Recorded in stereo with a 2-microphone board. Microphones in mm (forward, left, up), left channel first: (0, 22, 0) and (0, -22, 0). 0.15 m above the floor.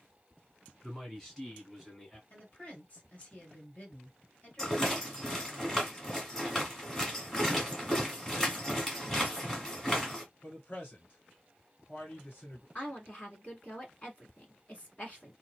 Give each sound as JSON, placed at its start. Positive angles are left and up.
{"t": 0.8, "sound": "a man speaking", "side_deg": 15, "distance_m": 1.9}
{"t": 2.3, "sound": "a woman speaking", "side_deg": 40, "distance_m": 2.0}
{"t": 4.6, "sound": "a rattle", "side_deg": 10, "distance_m": 1.4}
{"t": 10.4, "sound": "a man speaking", "side_deg": 40, "distance_m": 1.9}
{"t": 12.8, "sound": "a woman speaking", "side_deg": 35, "distance_m": 1.4}